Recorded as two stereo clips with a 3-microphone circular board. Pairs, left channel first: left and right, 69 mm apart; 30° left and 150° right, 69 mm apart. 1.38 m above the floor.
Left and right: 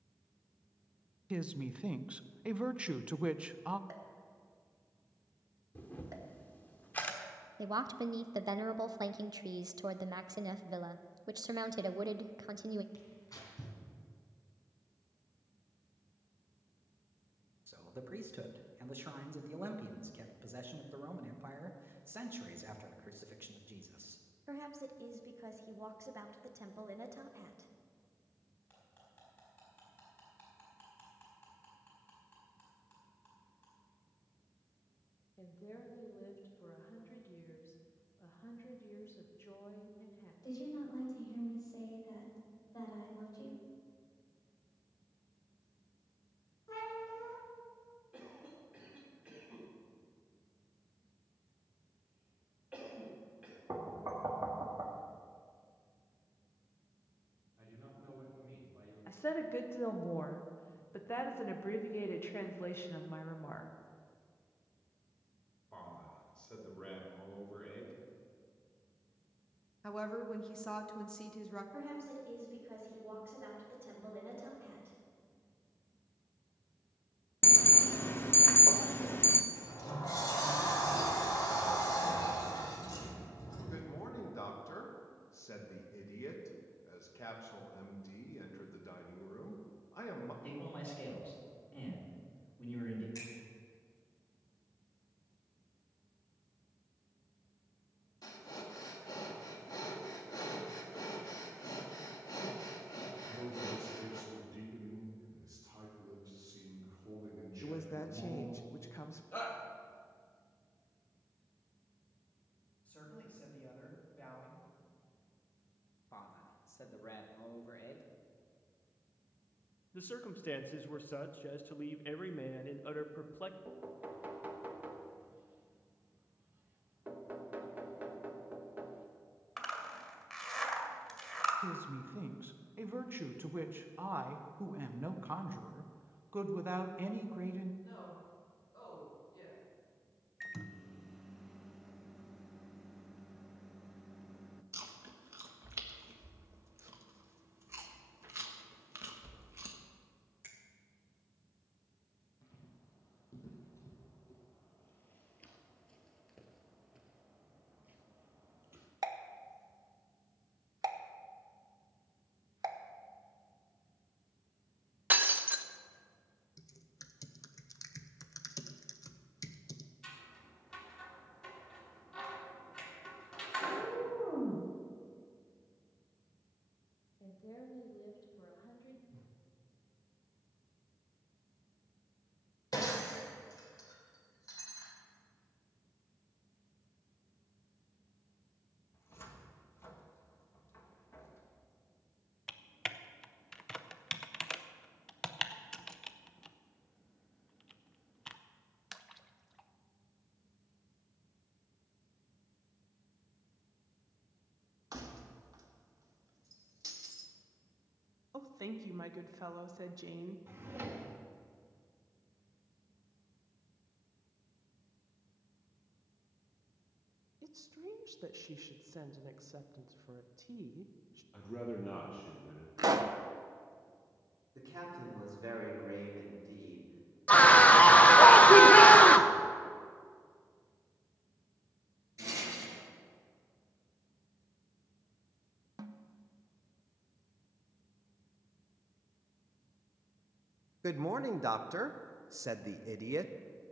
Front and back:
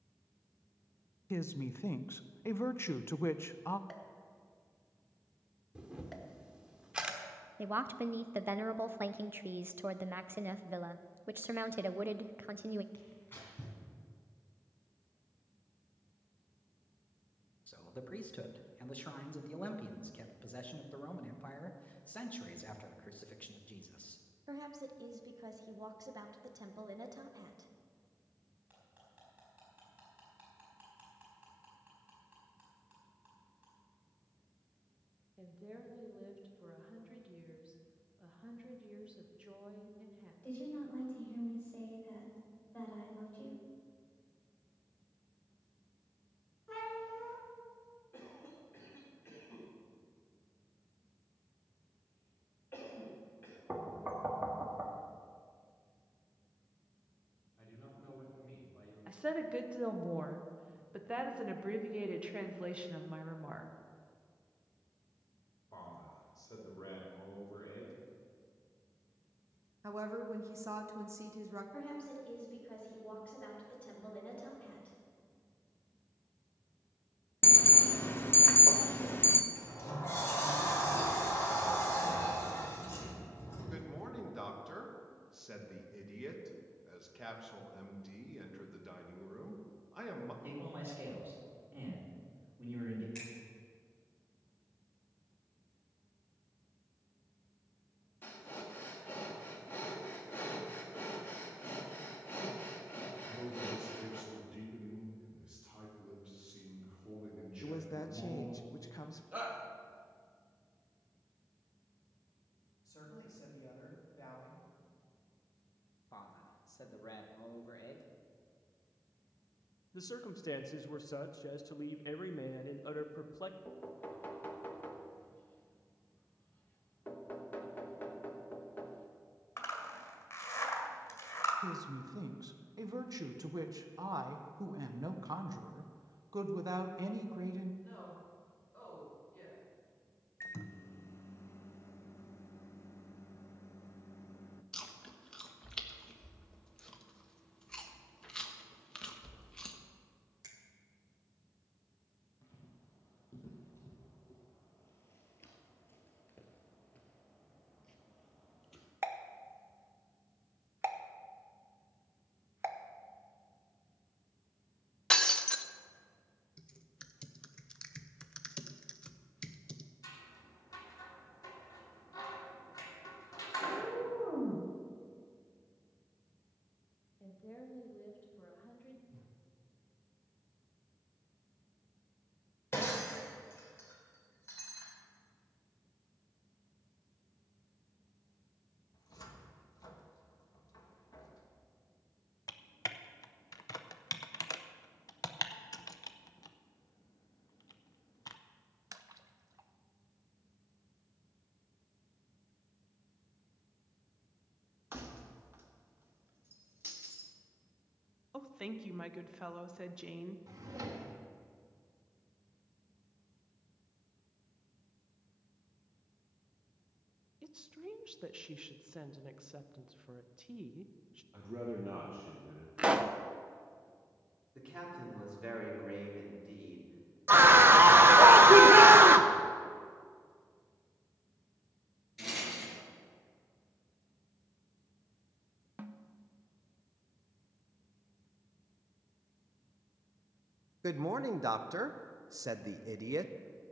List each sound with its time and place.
1.3 s a woman speaking: 20° right, 0.5 m
3.9 s a pop: 55° right, 1.1 m
5.8 s a camera shutter: 140° left, 1.3 m
7.6 s a woman speaking: 95° right, 0.6 m
12.9 s tearing paper: 85° left, 3.5 m
17.7 s a man speaking: 35° right, 1.2 m
24.5 s a woman speaking: 135° right, 1.1 m
28.7 s cutlery clinking: 145° left, 5 m
35.4 s a woman speaking: 140° left, 1.9 m
40.4 s a woman speaking: 95° left, 4.5 m
46.7 s a cat meowing: 110° left, 4.5 m
48.1 s a cough: 20° right, 4.5 m
53.7 s knocking: 90° right, 1.7 m
57.6 s a man speaking: 35° right, 4 m
59.1 s a woman speaking: 140° left, 1.3 m
65.7 s a man speaking: 15° left, 3.5 m
69.8 s a woman speaking: 170° left, 1.0 m
71.7 s a woman speaking: 40° right, 3.5 m
77.4 s an alarm: 65° left, 0.7 m
79.5 s a sliding door: 80° left, 2.5 m
83.7 s a man speaking: 130° left, 1.8 m
90.4 s a man speaking: 150° left, 4.5 m
93.2 s a finger snap: 110° left, 4.5 m
98.2 s breathing: 85° left, 1.6 m
103.2 s a man speaking: 75° right, 3 m
107.6 s a woman speaking: 50° left, 0.5 m
109.3 s a shout: 145° left, 2.5 m
112.8 s a man speaking: 25° left, 3.5 m
116.1 s a man speaking: 50° left, 1.5 m
119.9 s a man speaking: 35° left, 0.8 m
123.7 s knocking: 30° right, 1.2 m
129.6 s a zipper: 10° left, 1.7 m
131.6 s a woman speaking: 145° right, 1.0 m
137.8 s a woman speaking: 95° left, 5 m
140.4 s a microwave: 5° right, 0.6 m
144.7 s chewing: 45° right, 1.2 m
150.4 s a finger snap: 145° right, 1.8 m
152.4 s footsteps: 75° left, 3 m; by 158.9 s 55° right, 2.5 m
159.0 s a pop: 100° right, 0.8 m
165.1 s breaking glass: 40° right, 0.6 m
166.6 s typing on a keyboard: 105° left, 0.6 m
170.0 s scissors: 10° left, 3 m
173.6 s a cat meowing: 160° right, 3 m
177.2 s a woman speaking: 95° left, 1.6 m
179.1 s a whoosh: 70° right, 4 m
182.7 s breaking glass: 80° left, 3.5 m
188.9 s a cupboard door: 45° left, 1.4 m
192.5 s typing on a keyboard: 10° left, 0.6 m
198.9 s a splash: straight behind, 0.6 m
204.9 s keys jangling: 100° right, 1.4 m
208.3 s a woman speaking: 70° right, 0.8 m
210.5 s a drawer: 135° right, 1.2 m
217.4 s a woman speaking: 75° right, 0.7 m
221.3 s a man speaking: 160° left, 1.3 m
222.8 s a pop: 75° right, 0.6 m
224.6 s a man speaking: 75° right, 3.5 m
227.3 s a scream: 160° left, 0.7 m
232.2 s a rattle: 60° right, 4 m
235.8 s a snare drum: 85° right, 0.6 m
240.8 s a man speaking: 125° right, 0.6 m